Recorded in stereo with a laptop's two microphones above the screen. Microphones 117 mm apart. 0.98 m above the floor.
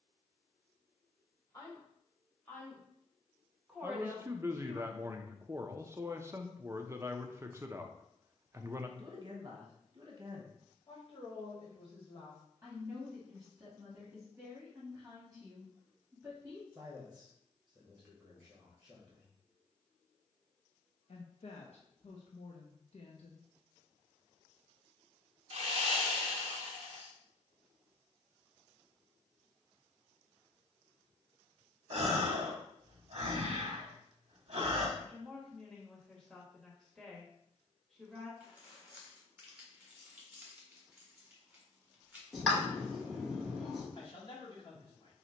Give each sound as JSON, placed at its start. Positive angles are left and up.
{"t": 1.5, "sound": "a woman speaking", "side_deg": 25, "distance_m": 2.0}
{"t": 3.8, "sound": "a man speaking", "side_deg": -25, "distance_m": 0.5}
{"t": 9.0, "sound": "a man speaking", "side_deg": -40, "distance_m": 1.0}
{"t": 10.9, "sound": "a woman speaking", "side_deg": 45, "distance_m": 1.4}
{"t": 12.6, "sound": "a woman speaking", "side_deg": -10, "distance_m": 1.4}
{"t": 16.7, "sound": "a man speaking", "side_deg": -5, "distance_m": 1.3}
{"t": 21.1, "sound": "a woman speaking", "side_deg": 60, "distance_m": 0.6}
{"t": 25.5, "sound": "sawing", "side_deg": -55, "distance_m": 0.6}
{"t": 31.9, "sound": "a gasp", "side_deg": -60, "distance_m": 0.9}
{"t": 35.0, "sound": "a woman speaking", "side_deg": 5, "distance_m": 1.1}
{"t": 38.4, "sound": "keys jangling", "side_deg": -10, "distance_m": 1.7}
{"t": 42.3, "sound": "a pop", "side_deg": 0, "distance_m": 0.8}
{"t": 44.0, "sound": "a man speaking", "side_deg": 45, "distance_m": 1.8}